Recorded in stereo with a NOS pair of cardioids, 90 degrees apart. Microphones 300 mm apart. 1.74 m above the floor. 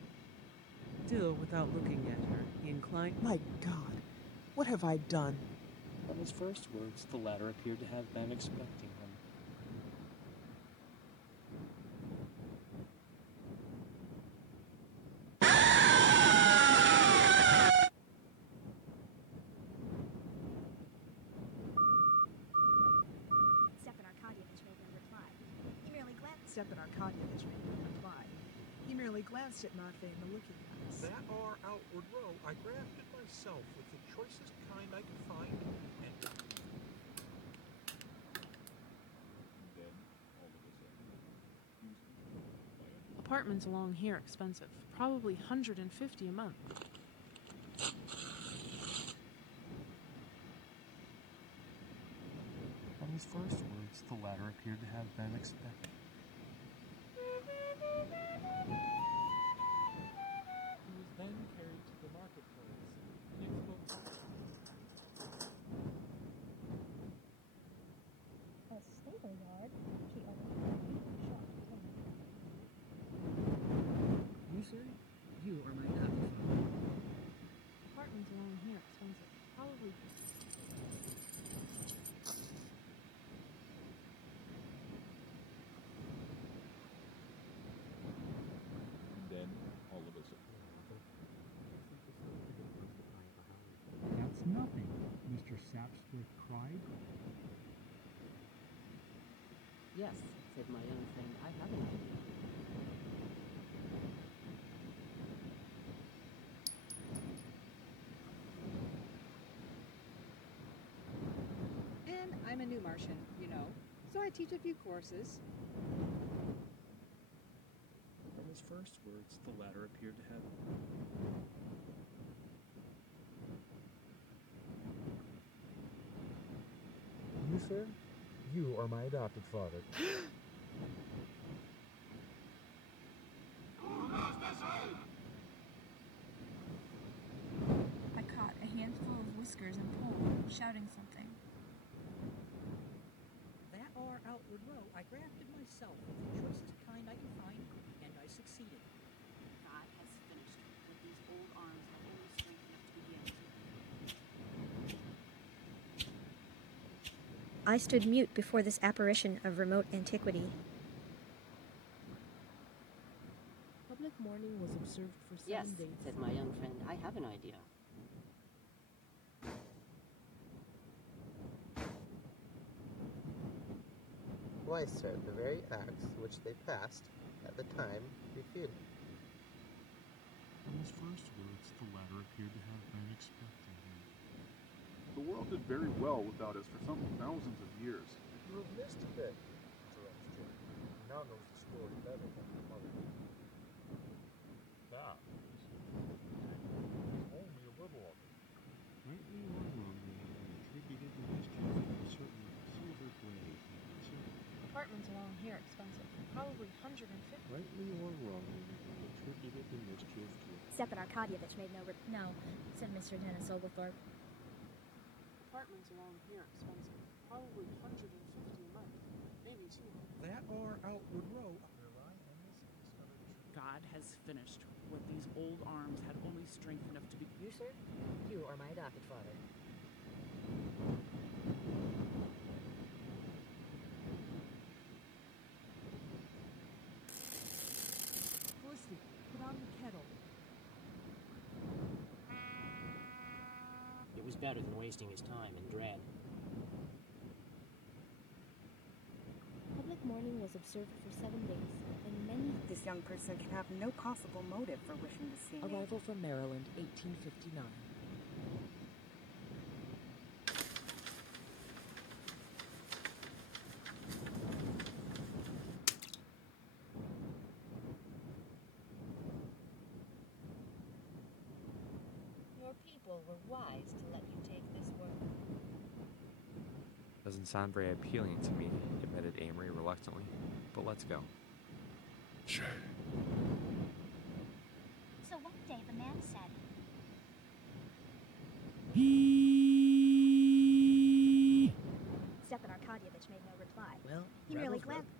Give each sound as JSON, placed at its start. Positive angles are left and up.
{"t": 1.1, "sound": "a woman speaking", "azimuth_deg": -35}
{"t": 3.2, "sound": "a woman speaking", "azimuth_deg": 15}
{"t": 6.1, "sound": "a man speaking", "azimuth_deg": 20}
{"t": 15.4, "sound": "a scream", "azimuth_deg": -40}
{"t": 21.8, "sound": "a siren", "azimuth_deg": -25}
{"t": 23.8, "sound": "a woman speaking", "azimuth_deg": -60}
{"t": 26.5, "sound": "a woman speaking", "azimuth_deg": 50}
{"t": 31.0, "sound": "a man speaking", "azimuth_deg": -65}
{"t": 36.2, "sound": "crushing", "azimuth_deg": -45}
{"t": 39.6, "sound": "a man speaking", "azimuth_deg": 30}
{"t": 43.2, "sound": "a woman speaking", "azimuth_deg": 55}
{"t": 46.7, "sound": "tearing paper", "azimuth_deg": -50}
{"t": 53.0, "sound": "a man speaking", "azimuth_deg": -10}
{"t": 55.8, "sound": "a clap", "azimuth_deg": -40}
{"t": 57.2, "sound": "a flute", "azimuth_deg": 20}
{"t": 60.9, "sound": "a man speaking", "azimuth_deg": 15}
{"t": 63.9, "sound": "a cupboard door", "azimuth_deg": -10}
{"t": 68.7, "sound": "a woman speaking", "azimuth_deg": -20}
{"t": 74.5, "sound": "a man speaking", "azimuth_deg": -30}
{"t": 77.8, "sound": "a woman speaking", "azimuth_deg": 65}
{"t": 80.1, "sound": "keys jangling", "azimuth_deg": -15}
{"t": 82.2, "sound": "footsteps", "azimuth_deg": -15}
{"t": 89.1, "sound": "a man speaking", "azimuth_deg": 20}
{"t": 90.5, "sound": "a man speaking", "azimuth_deg": 45}
{"t": 94.2, "sound": "a man speaking", "azimuth_deg": -35}
{"t": 99.9, "sound": "a woman speaking", "azimuth_deg": 55}
{"t": 106.7, "sound": "a clink", "azimuth_deg": -10}
{"t": 112.1, "sound": "a woman speaking", "azimuth_deg": 35}
{"t": 118.4, "sound": "a man speaking", "azimuth_deg": -40}
{"t": 127.4, "sound": "a man speaking", "azimuth_deg": 10}
{"t": 129.9, "sound": "a gasp", "azimuth_deg": -5}
{"t": 133.8, "sound": "a shout", "azimuth_deg": -70}
{"t": 138.1, "sound": "a woman speaking", "azimuth_deg": -35}
{"t": 143.7, "sound": "a man speaking", "azimuth_deg": 35}
{"t": 149.6, "sound": "a woman speaking", "azimuth_deg": -65}
{"t": 152.4, "sound": "a whoosh", "azimuth_deg": -25}
{"t": 157.7, "sound": "a woman speaking", "azimuth_deg": -35}
{"t": 163.9, "sound": "a woman speaking", "azimuth_deg": 40}
{"t": 165.5, "sound": "a woman speaking", "azimuth_deg": -5}
{"t": 169.4, "sound": "knocking", "azimuth_deg": 5}
{"t": 174.7, "sound": "a man speaking", "azimuth_deg": 10}
{"t": 180.7, "sound": "a man speaking", "azimuth_deg": -55}
{"t": 185.1, "sound": "a man speaking", "azimuth_deg": 5}
{"t": 188.4, "sound": "a man speaking", "azimuth_deg": -10}
{"t": 194.9, "sound": "a man speaking", "azimuth_deg": 15}
{"t": 199.0, "sound": "a man speaking", "azimuth_deg": 25}
{"t": 204.6, "sound": "a woman speaking", "azimuth_deg": -5}
{"t": 207.5, "sound": "a man speaking", "azimuth_deg": -20}
{"t": 210.7, "sound": "a woman speaking", "azimuth_deg": -5}
{"t": 212.1, "sound": "a woman speaking", "azimuth_deg": -35}
{"t": 215.4, "sound": "a woman speaking", "azimuth_deg": -15}
{"t": 220.2, "sound": "a man speaking", "azimuth_deg": -35}
{"t": 221.8, "sound": "a man speaking", "azimuth_deg": -55}
{"t": 223.5, "sound": "a woman speaking", "azimuth_deg": 45}
{"t": 227.4, "sound": "a man speaking", "azimuth_deg": 0}
{"t": 237.1, "sound": "crushing", "azimuth_deg": -5}
{"t": 238.6, "sound": "a woman speaking", "azimuth_deg": -5}
{"t": 242.3, "sound": "a trumpet", "azimuth_deg": -30}
{"t": 244.2, "sound": "a man speaking", "azimuth_deg": -20}
{"t": 249.8, "sound": "a woman speaking", "azimuth_deg": 20}
{"t": 252.7, "sound": "a woman speaking", "azimuth_deg": 5}
{"t": 255.6, "sound": "a woman speaking", "azimuth_deg": 15}
{"t": 260.5, "sound": "a crack", "azimuth_deg": -45}
{"t": 265.9, "sound": "a splash", "azimuth_deg": 65}
{"t": 272.6, "sound": "a woman speaking", "azimuth_deg": 20}
{"t": 277.2, "sound": "a man speaking", "azimuth_deg": 65}
{"t": 282.5, "sound": "whispering", "azimuth_deg": 0}
{"t": 285.2, "sound": "a woman speaking", "azimuth_deg": 5}
{"t": 288.9, "sound": "a phone buzzing", "azimuth_deg": -25}
{"t": 292.4, "sound": "a woman speaking", "azimuth_deg": 5}
{"t": 294.0, "sound": "a man speaking", "azimuth_deg": 40}